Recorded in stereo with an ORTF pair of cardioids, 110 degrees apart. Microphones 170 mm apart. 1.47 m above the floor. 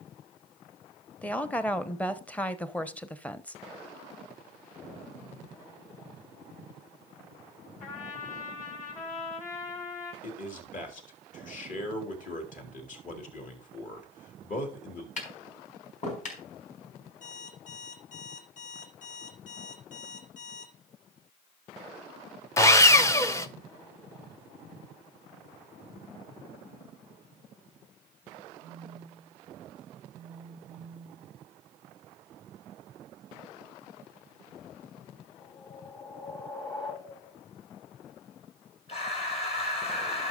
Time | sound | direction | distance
1.2 | a woman speaking | 10° left | 0.9 m
7.8 | a trumpet | 50° left | 4.5 m
10.2 | a man speaking | 50° left | 3 m
15.2 | tapping | 50° left | 5 m
17.2 | an alarm clock | 55° left | 3 m
22.6 | sawing | 15° left | 0.8 m
28.6 | a phone buzzing | 50° left | 4 m
35.4 | a whoosh | 25° left | 2.5 m
38.9 | breathing | 40° left | 3.5 m